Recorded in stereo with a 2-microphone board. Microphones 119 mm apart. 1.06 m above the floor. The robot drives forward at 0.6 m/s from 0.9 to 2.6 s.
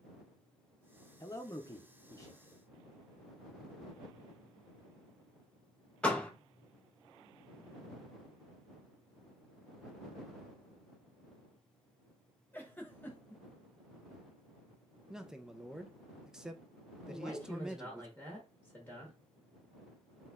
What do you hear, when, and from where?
1.2 s a man speaking: 25° left (ahead or behind), 0.8 m
6.0 s a door slam: 10° left (ahead or behind), 0.8 m
12.5 s a giggle: 15° left (ahead or behind), 0.9 m
15.1 s a man speaking: 5° right (ahead or behind), 0.5 m
17.1 s a man speaking: 15° left (ahead or behind), 1.3 m